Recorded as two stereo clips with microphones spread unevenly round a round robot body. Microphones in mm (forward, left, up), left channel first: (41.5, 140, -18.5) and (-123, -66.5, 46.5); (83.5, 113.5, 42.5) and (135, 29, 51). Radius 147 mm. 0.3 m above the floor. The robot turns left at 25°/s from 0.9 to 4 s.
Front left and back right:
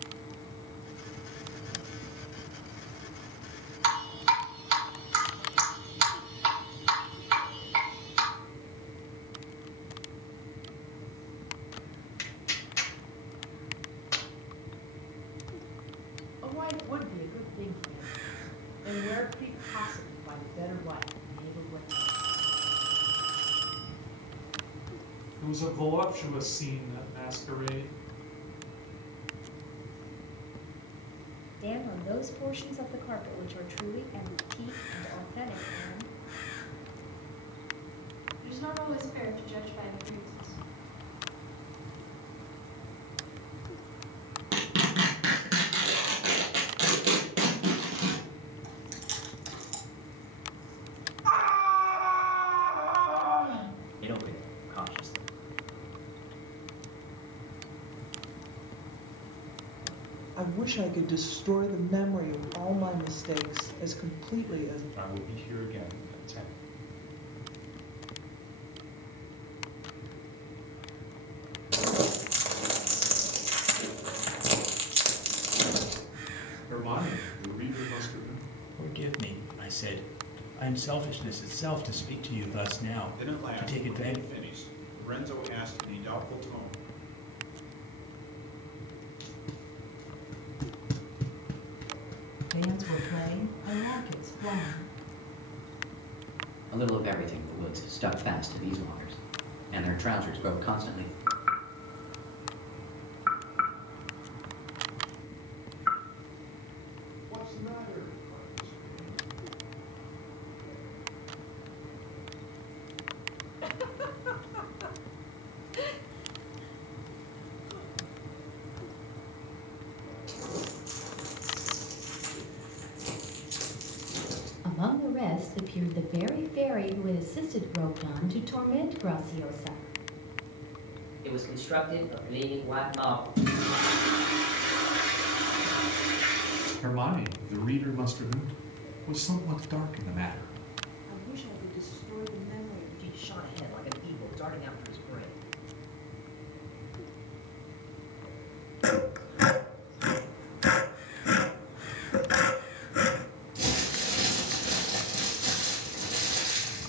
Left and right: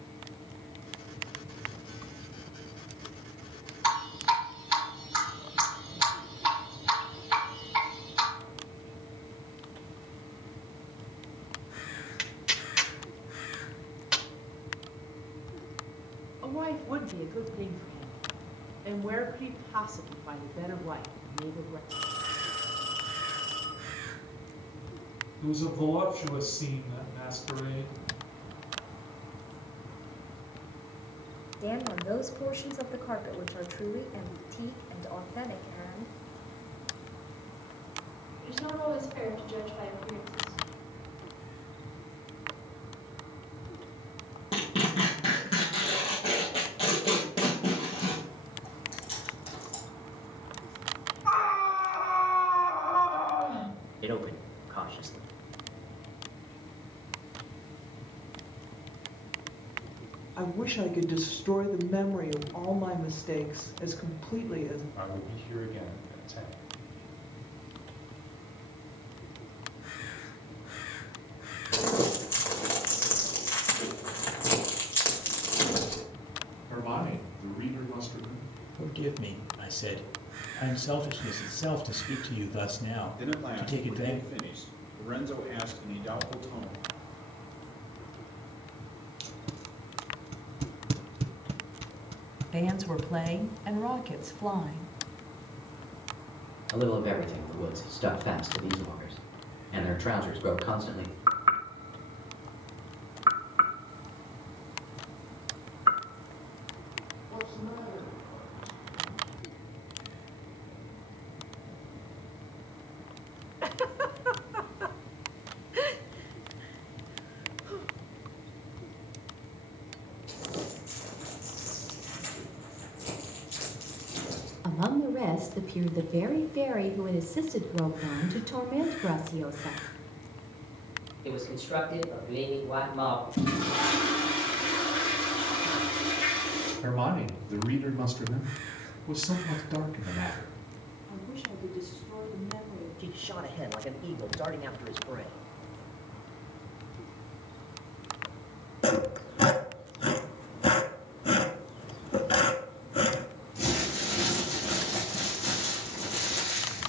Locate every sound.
3.8 s dripping: 130° right, 3 m; by 8.3 s 135° right, 3 m
12.2 s tearing paper: 25° left, 1.0 m
16.4 s a woman speaking: 35° right, 0.9 m
21.9 s a phone ringing: 105° right, 1.1 m
25.4 s a man speaking: 135° left, 1.9 m
31.6 s a woman speaking: 80° left, 1.1 m
38.4 s a woman speaking: 145° right, 3.5 m
44.5 s tearing paper: 170° right, 2.0 m
48.6 s chewing: 175° right, 1.9 m
51.2 s a scream: 170° right, 1.1 m
54.0 s a man speaking: 50° right, 1.3 m
60.4 s a woman speaking: 145° left, 1.0 m
64.9 s a man speaking: 160° left, 2.5 m
71.7 s crumpling: 155° left, 1.3 m
76.7 s a man speaking: straight behind, 3.5 m
78.8 s a man speaking: 125° left, 1.7 m
83.2 s a man speaking: 125° right, 1.8 m
89.2 s tape being pulled: 35° right, 0.5 m
92.5 s a woman speaking: 15° left, 2 m
96.7 s a man speaking: 170° left, 3.5 m
101.3 s knocking: 35° right, 1.2 m
107.3 s a man speaking: 155° left, 2.5 m
113.6 s a giggle: 15° left, 0.6 m
120.3 s crumpling: 160° left, 3.5 m
124.6 s a woman speaking: 15° right, 1.0 m
131.2 s a man speaking: 175° right, 2.5 m
133.4 s a toilet flushing: straight behind, 2.5 m
136.8 s a man speaking: 110° right, 2.0 m
141.1 s a woman speaking: 175° left, 3.5 m
143.0 s a man speaking: 15° left, 1.2 m
148.8 s sawing: 90° left, 0.8 m
153.6 s crumpling: 175° left, 3.5 m